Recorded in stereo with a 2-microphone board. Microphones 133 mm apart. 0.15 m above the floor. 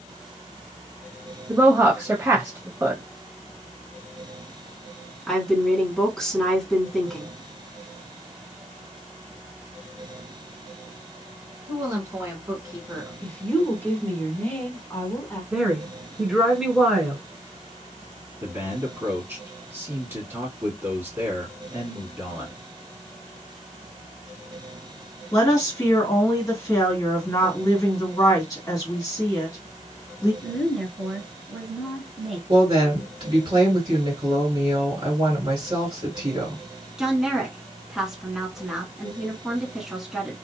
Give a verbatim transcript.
The Mohawk surpassed the foot. I've been reading books and I've been thinking. Who will employ a bookkeeper? If you will give me your name, I will act. Mary, you drive me wild. The band approached, seemed to talk with those there, and moved on. Let us fear only the failure of not living the right as we see it. Le- the moon, therefore, was not made. Well then, to be plain with you, Niccolo mio, I want it myself, said Tito. John Merrick passed from mouth to mouth, and the uniformed official strutted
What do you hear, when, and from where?
1.5 s a woman speaking: 20° right (ahead or behind), 1.1 m
5.3 s a woman speaking: 5° left (ahead or behind), 1.4 m
11.7 s a woman speaking: 25° right (ahead or behind), 1.6 m
13.2 s a woman speaking: 15° left (ahead or behind), 1.6 m
15.5 s a woman speaking: 5° right (ahead or behind), 1.3 m
18.4 s a man speaking: 15° right (ahead or behind), 1.8 m
25.3 s a woman speaking: 30° left (ahead or behind), 1.7 m
30.4 s a woman speaking: centre (ahead or behind), 1.4 m
32.5 s a woman speaking: 35° right (ahead or behind), 1.9 m
37.0 s a woman speaking: 5° right (ahead or behind), 1.2 m